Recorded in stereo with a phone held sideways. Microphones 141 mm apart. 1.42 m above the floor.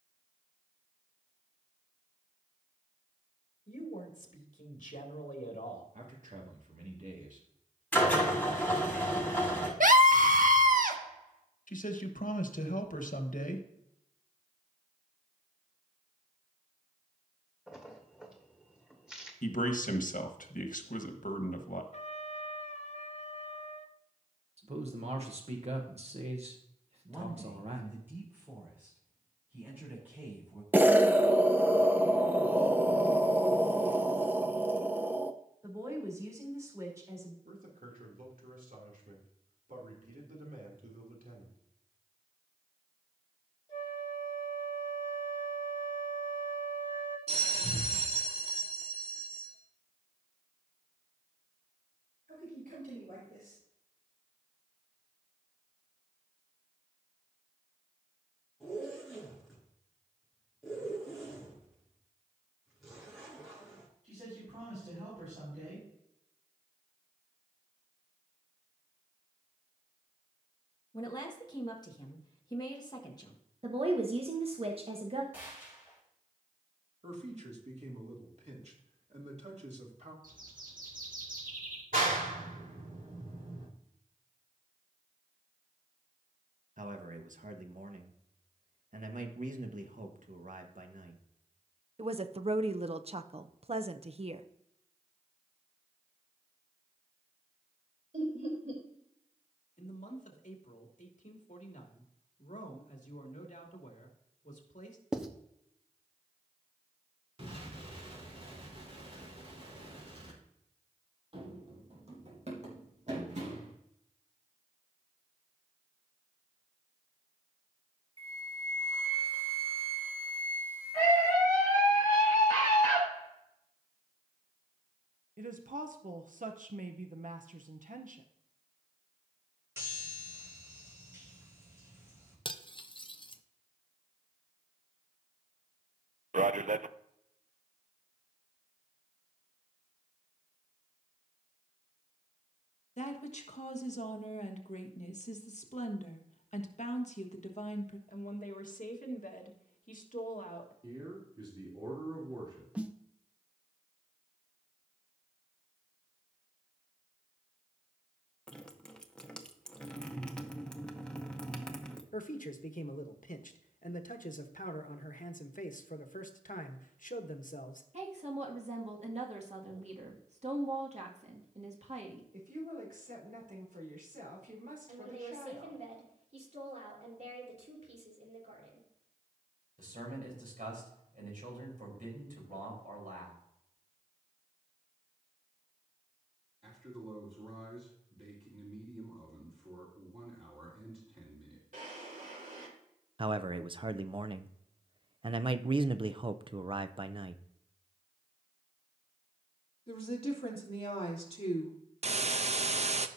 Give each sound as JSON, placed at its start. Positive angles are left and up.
{"t": 3.7, "sound": "a man speaking", "side_deg": 65, "distance_m": 2.5}
{"t": 5.9, "sound": "a man speaking", "side_deg": -65, "distance_m": 2.5}
{"t": 7.9, "sound": "a drill", "side_deg": 10, "distance_m": 4.5}
{"t": 9.8, "sound": "a scream", "side_deg": -70, "distance_m": 1.4}
{"t": 11.7, "sound": "a man speaking", "side_deg": 70, "distance_m": 1.3}
{"t": 17.7, "sound": "a splash", "side_deg": -5, "distance_m": 1.7}
{"t": 19.4, "sound": "a man speaking", "side_deg": 70, "distance_m": 1.3}
{"t": 21.9, "sound": "a trumpet", "side_deg": 50, "distance_m": 0.7}
{"t": 24.6, "sound": "a man speaking", "side_deg": -50, "distance_m": 1.0}
{"t": 27.1, "sound": "a man speaking", "side_deg": -15, "distance_m": 3.5}
{"t": 30.7, "sound": "an explosion", "side_deg": -15, "distance_m": 0.8}
{"t": 35.6, "sound": "a woman speaking", "side_deg": -20, "distance_m": 3.5}
{"t": 37.5, "sound": "a man speaking", "side_deg": -75, "distance_m": 3.0}
{"t": 43.7, "sound": "a flute", "side_deg": 40, "distance_m": 4.5}
{"t": 47.3, "sound": "a bell", "side_deg": -50, "distance_m": 3.0}
{"t": 52.3, "sound": "a man speaking", "side_deg": -85, "distance_m": 5.0}
{"t": 58.6, "sound": "a zipper", "side_deg": 0, "distance_m": 4.5}
{"t": 64.0, "sound": "a man speaking", "side_deg": -55, "distance_m": 5.5}
{"t": 70.9, "sound": "a woman speaking", "side_deg": 30, "distance_m": 1.7}
{"t": 73.6, "sound": "a woman speaking", "side_deg": -45, "distance_m": 1.1}
{"t": 75.3, "sound": "a gunshot", "side_deg": -15, "distance_m": 4.5}
{"t": 77.0, "sound": "a man speaking", "side_deg": -55, "distance_m": 2.5}
{"t": 80.2, "sound": "a bird", "side_deg": -70, "distance_m": 1.8}
{"t": 81.9, "sound": "a clap", "side_deg": -80, "distance_m": 3.0}
{"t": 86.8, "sound": "a man speaking", "side_deg": -65, "distance_m": 1.4}
{"t": 92.0, "sound": "a woman speaking", "side_deg": -45, "distance_m": 0.6}
{"t": 98.1, "sound": "laughter", "side_deg": -60, "distance_m": 3.5}
{"t": 99.8, "sound": "a man speaking", "side_deg": 60, "distance_m": 2.5}
{"t": 105.1, "sound": "writing", "side_deg": -5, "distance_m": 1.0}
{"t": 107.4, "sound": "an explosion", "side_deg": -45, "distance_m": 3.5}
{"t": 111.3, "sound": "running footsteps", "side_deg": -40, "distance_m": 2.0}
{"t": 118.2, "sound": "a flute", "side_deg": -40, "distance_m": 1.1}
{"t": 120.9, "sound": "a scream", "side_deg": 10, "distance_m": 4.0}
{"t": 125.4, "sound": "a woman speaking", "side_deg": -70, "distance_m": 0.8}
{"t": 129.8, "sound": "a chime", "side_deg": -15, "distance_m": 4.0}
{"t": 132.4, "sound": "cutlery clinking", "side_deg": 35, "distance_m": 0.6}
{"t": 136.3, "sound": "a man speaking", "side_deg": -65, "distance_m": 0.5}
{"t": 143.0, "sound": "a woman speaking", "side_deg": 55, "distance_m": 1.4}
{"t": 148.1, "sound": "a woman speaking", "side_deg": 65, "distance_m": 1.6}
{"t": 150.8, "sound": "a man speaking", "side_deg": -30, "distance_m": 2.5}
{"t": 152.8, "sound": "a snare drum", "side_deg": -10, "distance_m": 0.5}
{"t": 158.5, "sound": "dripping", "side_deg": 5, "distance_m": 0.9}
{"t": 162.1, "sound": "a man speaking", "side_deg": 70, "distance_m": 1.1}
{"t": 167.9, "sound": "a woman speaking", "side_deg": -50, "distance_m": 2.0}
{"t": 172.3, "sound": "a woman speaking", "side_deg": -85, "distance_m": 4.5}
{"t": 174.9, "sound": "a woman speaking", "side_deg": -55, "distance_m": 4.0}
{"t": 179.8, "sound": "a man speaking", "side_deg": -70, "distance_m": 4.0}
{"t": 186.6, "sound": "a man speaking", "side_deg": -45, "distance_m": 3.0}
{"t": 191.7, "sound": "a drawer", "side_deg": -70, "distance_m": 3.0}
{"t": 193.2, "sound": "a man speaking", "side_deg": -40, "distance_m": 0.5}
{"t": 199.9, "sound": "a woman speaking", "side_deg": 45, "distance_m": 3.0}
{"t": 202.0, "sound": "a hiss", "side_deg": -50, "distance_m": 0.6}